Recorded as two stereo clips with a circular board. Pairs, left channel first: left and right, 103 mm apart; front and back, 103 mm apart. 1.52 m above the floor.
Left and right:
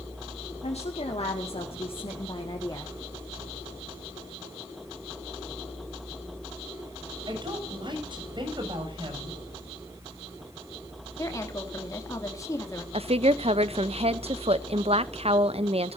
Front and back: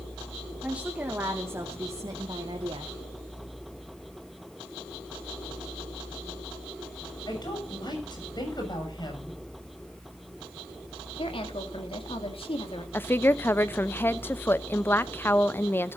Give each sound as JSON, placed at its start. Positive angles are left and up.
{"t": 0.6, "sound": "a woman speaking", "azimuth_deg": 100, "distance_m": 2.5}
{"t": 7.3, "sound": "a woman speaking", "azimuth_deg": -45, "distance_m": 7.5}
{"t": 11.2, "sound": "a woman speaking", "azimuth_deg": 30, "distance_m": 3.0}
{"t": 12.9, "sound": "a woman speaking", "azimuth_deg": -70, "distance_m": 0.8}